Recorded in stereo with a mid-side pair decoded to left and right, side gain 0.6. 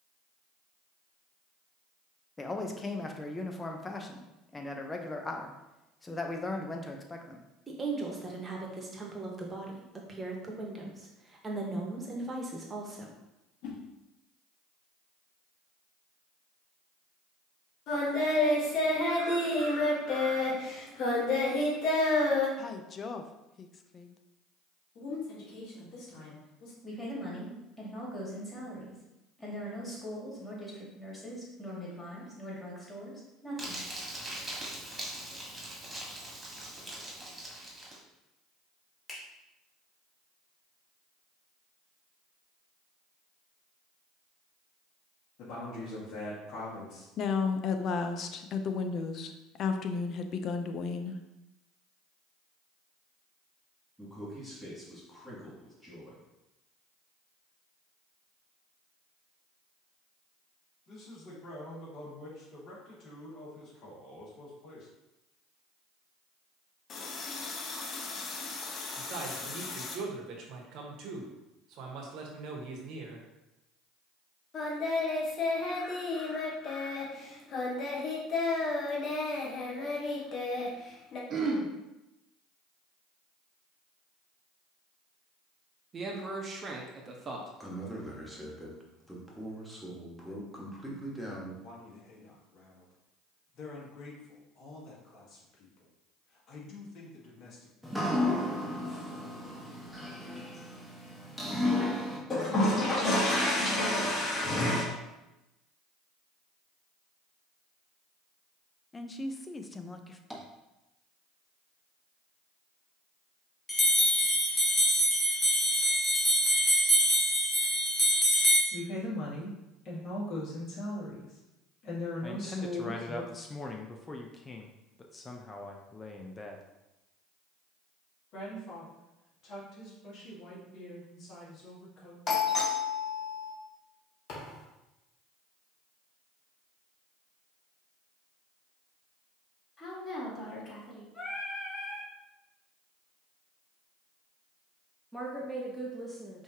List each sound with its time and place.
2.4 s a man speaking: 20° left, 0.8 m
7.7 s a woman speaking: 20° right, 1.3 m
13.6 s a whoosh: 70° left, 1.5 m
17.9 s singing: 65° left, 2 m
22.6 s a woman speaking: 35° left, 0.5 m
24.9 s a woman speaking: 65° left, 2 m
26.8 s a woman speaking: 10° left, 2 m
33.6 s crumpling: 15° right, 1.6 m
39.1 s a finger snap: 10° left, 2.0 m
45.4 s a man speaking: 60° left, 1.7 m
47.2 s a woman speaking: 50° left, 0.6 m
54.0 s a man speaking: 5° left, 2.5 m
60.9 s a man speaking: 45° left, 2 m
66.9 s a running tap: 45° left, 0.8 m
69.0 s a man speaking: 65° right, 1.2 m
74.5 s singing: 45° left, 1.1 m
81.3 s throat clearing: 40° right, 1.1 m
85.9 s a man speaking: 35° right, 0.9 m
87.6 s a man speaking: straight ahead, 1.5 m
91.6 s a man speaking: 55° left, 2.0 m
97.8 s dripping: straight ahead, 1.1 m
102.3 s a toilet flushing: 30° left, 2 m
108.9 s a woman speaking: 20° left, 0.6 m
110.3 s tapping: 5° left, 1.2 m
113.7 s a bell: 15° left, 1.2 m
118.7 s a woman speaking: 50° left, 2.5 m
122.2 s a man speaking: 25° left, 0.6 m
128.3 s a woman speaking: 55° left, 2 m
132.3 s a doorbell: 35° left, 1.2 m
134.3 s a thud: 65° left, 1.8 m
139.8 s a woman speaking: 30° left, 2.5 m
141.1 s singing: 15° left, 1.7 m
145.1 s a woman speaking: 5° right, 0.9 m